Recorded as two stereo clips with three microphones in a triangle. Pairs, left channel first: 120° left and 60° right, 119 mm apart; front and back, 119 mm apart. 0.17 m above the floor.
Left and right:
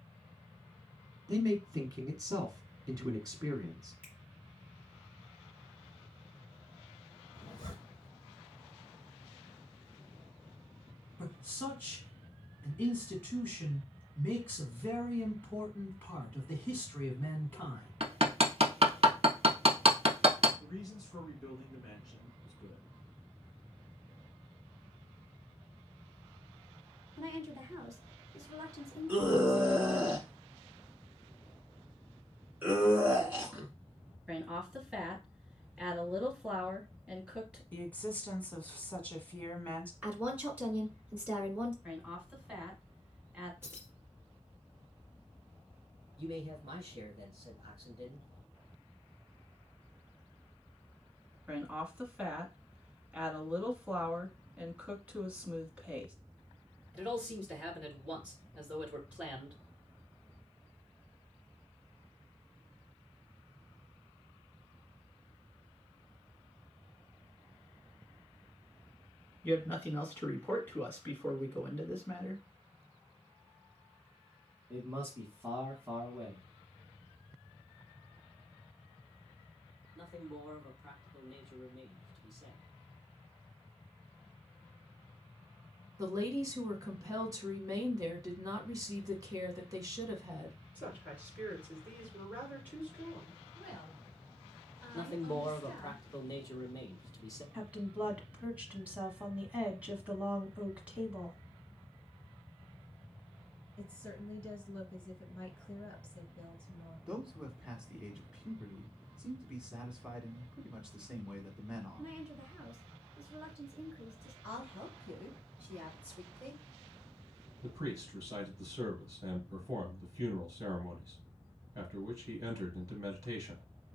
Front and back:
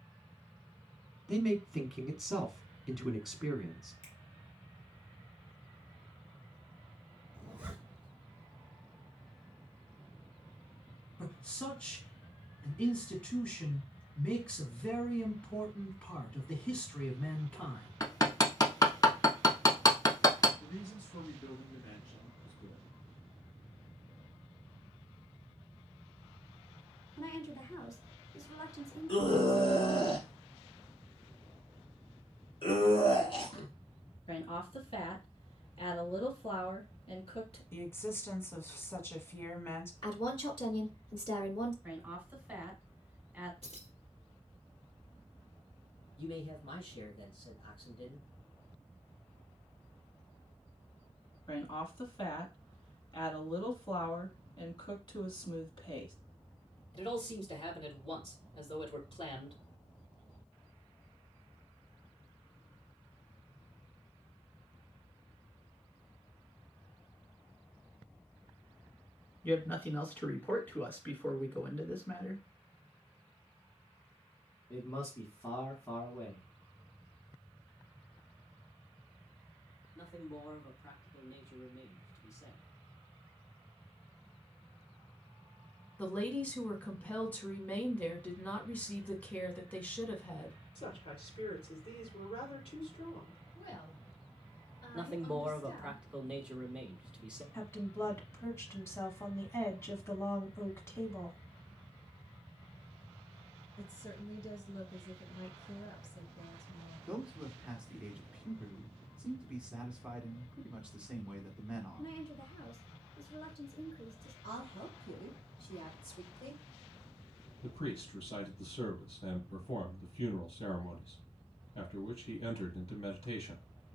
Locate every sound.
1.3 s a man speaking: 95° right, 1.2 m
4.0 s a finger snap: 15° left, 2 m
7.3 s a zipper: 125° left, 1.9 m
11.2 s a man speaking: 65° left, 1.3 m
18.0 s hammering: 55° right, 0.6 m
20.6 s a man speaking: 30° left, 1.4 m
27.2 s a woman speaking: 30° right, 1.4 m
29.1 s a scream: 10° left, 1.6 m
34.3 s a woman speaking: 20° left, 2.5 m
37.7 s a woman speaking: 50° left, 1.4 m
40.0 s a woman speaking: 10° left, 1.9 m
41.8 s a woman speaking: 125° right, 1.5 m
43.6 s keys jangling: 5° left, 1.6 m
46.2 s a man speaking: 15° right, 2 m
51.5 s a woman speaking: 10° left, 1.4 m
56.9 s a man speaking: 20° left, 2.5 m
69.4 s a man speaking: 60° left, 1.6 m
74.7 s a man speaking: 20° right, 1.1 m
80.0 s a man speaking: 30° left, 1.7 m
86.0 s a woman speaking: 65° right, 1.1 m
90.8 s a woman speaking: 15° left, 2.5 m
93.5 s a woman speaking: 20° left, 2 m
94.9 s a man speaking: 110° left, 1.3 m
97.5 s a woman speaking: 5° right, 1.1 m
103.8 s a woman speaking: 45° left, 1.6 m
107.1 s a man speaking: 125° right, 1.1 m
112.0 s a woman speaking: 15° left, 1.9 m
114.4 s a woman speaking: 15° left, 2.5 m
117.6 s a man speaking: 5° right, 3 m